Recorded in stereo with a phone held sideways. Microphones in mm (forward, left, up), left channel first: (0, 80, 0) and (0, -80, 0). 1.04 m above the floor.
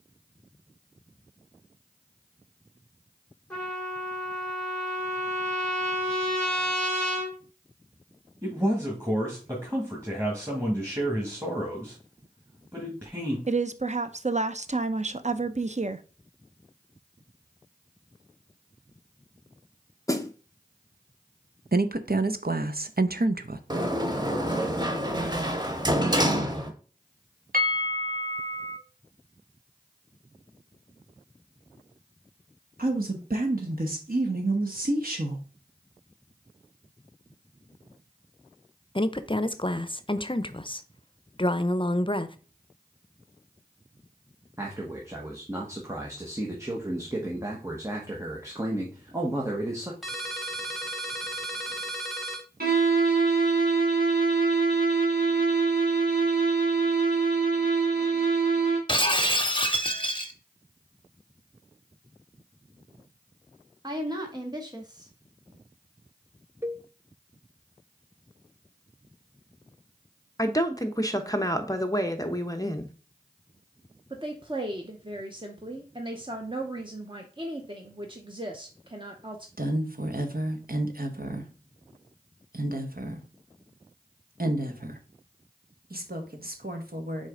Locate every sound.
3.5 s a trumpet: 5° left (ahead or behind), 2.5 m
8.4 s a man speaking: 20° right (ahead or behind), 1.9 m
13.5 s a woman speaking: 45° right (ahead or behind), 0.6 m
20.1 s a snare drum: 20° left (ahead or behind), 0.7 m
21.7 s a woman speaking: 70° right (ahead or behind), 0.6 m
23.7 s a sliding door: 25° right (ahead or behind), 0.9 m
27.5 s a bell: 60° right (ahead or behind), 1.7 m
32.8 s a man speaking: 65° right (ahead or behind), 1.0 m
39.0 s a woman speaking: 30° left (ahead or behind), 0.5 m
44.6 s a man speaking: 20° right (ahead or behind), 1.2 m
50.0 s a ringtone: centre (ahead or behind), 1.0 m
52.6 s a violin: 70° right (ahead or behind), 2.5 m
58.9 s breaking glass: 30° left (ahead or behind), 0.7 m
63.8 s a woman speaking: 25° right (ahead or behind), 1.5 m
66.6 s a cowbell: 15° right (ahead or behind), 0.5 m
70.4 s a woman speaking: 20° left (ahead or behind), 0.9 m
74.1 s a woman speaking: 30° right (ahead or behind), 0.8 m
79.6 s a woman speaking: 65° right (ahead or behind), 1.1 m
85.9 s a woman speaking: 70° right (ahead or behind), 1.4 m